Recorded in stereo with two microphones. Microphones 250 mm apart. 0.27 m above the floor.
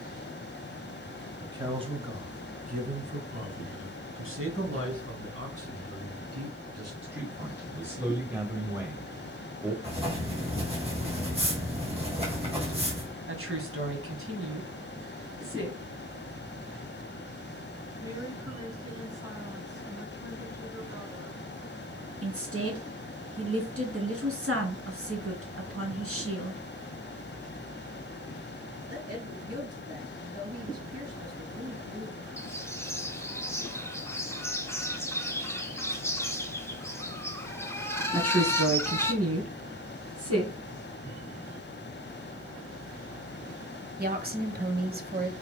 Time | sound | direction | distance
1.4 | a man speaking | 15° right (ahead or behind) | 1.9 m
7.0 | a man speaking | 10° right (ahead or behind) | 1.4 m
9.8 | writing | 20° right (ahead or behind) | 3 m
13.3 | a woman speaking | 55° right (ahead or behind) | 2 m
18.0 | a woman speaking | 15° right (ahead or behind) | 2.5 m
22.2 | a woman speaking | 55° right (ahead or behind) | 3 m
28.9 | a woman speaking | 65° right (ahead or behind) | 5 m
32.4 | a bird | 10° left (ahead or behind) | 1.1 m
38.1 | a woman speaking | 65° right (ahead or behind) | 3 m
44.0 | a woman speaking | 35° right (ahead or behind) | 1.3 m